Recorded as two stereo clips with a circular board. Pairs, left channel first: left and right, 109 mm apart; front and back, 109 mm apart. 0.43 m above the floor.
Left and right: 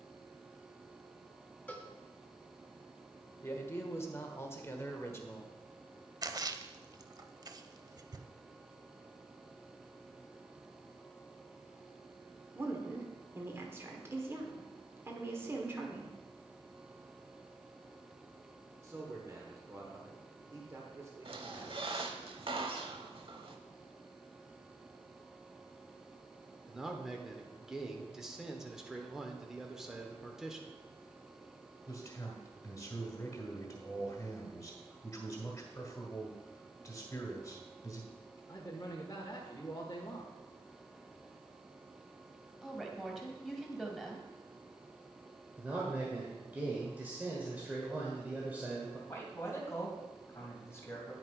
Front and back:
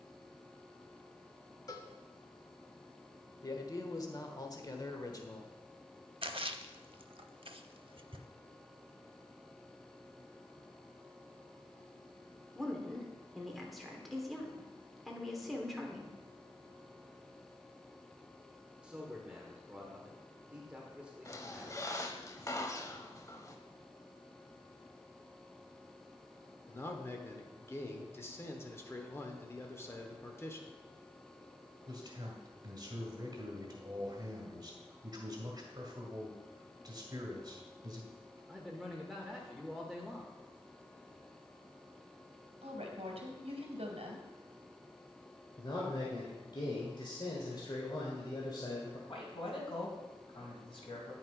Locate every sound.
1.7 s a cowbell: 25° left, 0.9 m
3.4 s a man speaking: 35° left, 1.2 m
6.2 s a splash: 145° right, 0.5 m
12.6 s a woman speaking: 90° right, 1.3 m
18.8 s a man speaking: 110° right, 1.3 m
21.2 s a squeak: 60° right, 0.9 m
26.7 s a man speaking: 10° right, 1.1 m
31.9 s a man speaking: 145° left, 1.6 m
38.5 s a man speaking: 85° left, 1.0 m
42.6 s a woman speaking: straight behind, 2 m
45.6 s a man speaking: 20° right, 1.5 m
49.1 s a man speaking: 25° left, 2.5 m